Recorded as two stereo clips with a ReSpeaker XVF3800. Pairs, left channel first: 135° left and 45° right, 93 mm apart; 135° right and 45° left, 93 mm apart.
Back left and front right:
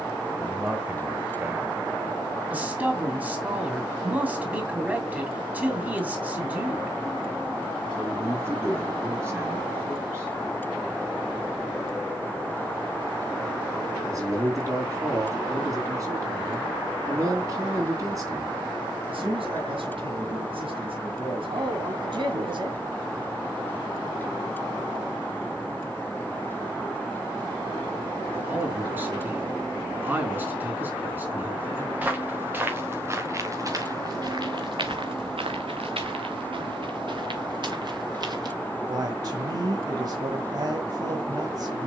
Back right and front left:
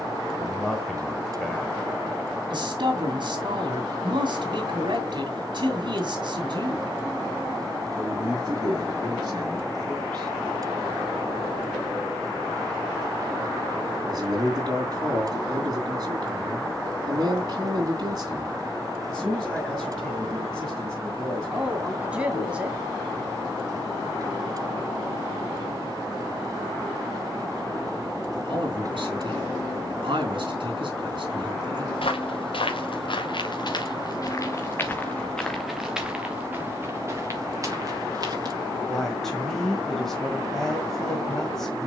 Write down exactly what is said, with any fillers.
Unlocking that. The stubborn scholar must be corrected till he is subdued. Remove the door and examine it first. As he entered the dark hall at the end of the consultorium, a man came and against him. Seems like us are taking the assistance of the boys. Oh, Uncle Jim, is it? All of you are seated. I was to take his place. Why, to me, it is but a bag full of nuts.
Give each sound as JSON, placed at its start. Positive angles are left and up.
{"t": 0.4, "sound": "a man speaking", "azimuth_deg": -55, "distance_m": 1.2}
{"t": 2.5, "sound": "a man speaking", "azimuth_deg": 25, "distance_m": 2.5}
{"t": 7.9, "sound": "a man speaking", "azimuth_deg": 10, "distance_m": 2.5}
{"t": 14.1, "sound": "a man speaking", "azimuth_deg": 5, "distance_m": 3.5}
{"t": 19.1, "sound": "a man speaking", "azimuth_deg": -45, "distance_m": 4.5}
{"t": 21.5, "sound": "a woman speaking", "azimuth_deg": -30, "distance_m": 2.5}
{"t": 28.3, "sound": "a man speaking", "azimuth_deg": 20, "distance_m": 3.5}
{"t": 31.9, "sound": "footsteps", "azimuth_deg": -120, "distance_m": 3.0}
{"t": 38.9, "sound": "a woman speaking", "azimuth_deg": -50, "distance_m": 1.5}